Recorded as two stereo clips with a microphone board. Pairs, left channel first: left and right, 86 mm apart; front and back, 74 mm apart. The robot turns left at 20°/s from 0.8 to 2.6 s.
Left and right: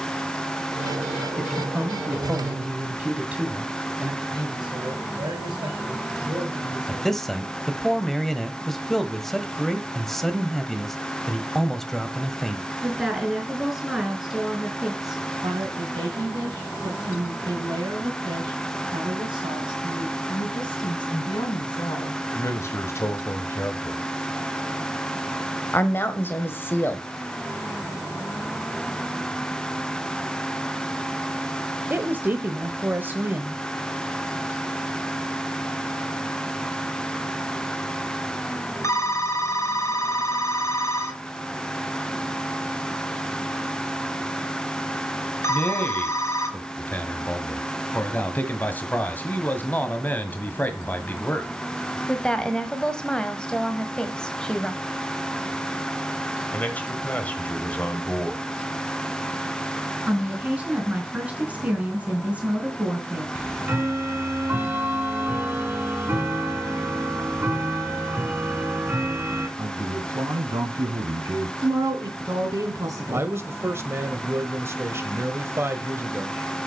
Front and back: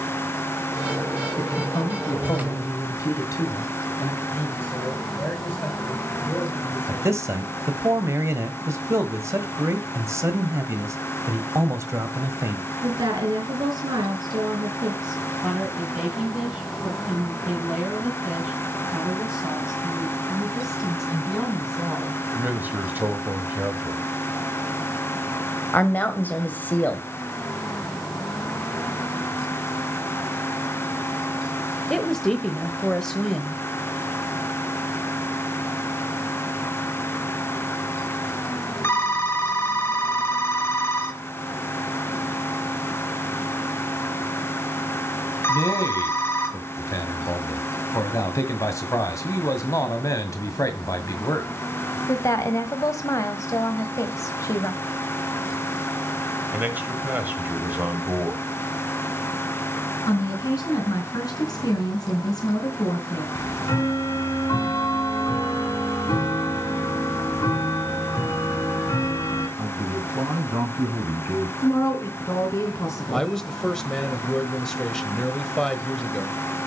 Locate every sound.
1.4 s a man speaking: 5° left, 2 m; by 4.2 s 20° right, 2 m
4.3 s a man speaking: 55° right, 5 m
6.9 s a man speaking: 175° left, 1.4 m
12.8 s a woman speaking: 175° right, 3.5 m
15.4 s a woman speaking: 105° right, 2.5 m
20.3 s a woman speaking: 100° left, 2 m
22.3 s a man speaking: 130° left, 1.3 m
25.7 s a woman speaking: 45° left, 1.2 m
31.9 s a woman speaking: 75° right, 1.0 m
38.8 s a phone ringing: 45° left, 1.5 m
45.5 s a man speaking: 25° left, 1.6 m
52.1 s a woman speaking: 15° left, 1.3 m
56.5 s a man speaking: 145° left, 1.6 m
60.1 s a woman speaking: 20° right, 3.5 m
63.4 s ticking: 25° right, 2 m
69.6 s a man speaking: 130° right, 2.5 m
71.6 s a woman speaking: 45° right, 3 m
73.1 s a man speaking: 75° right, 1.3 m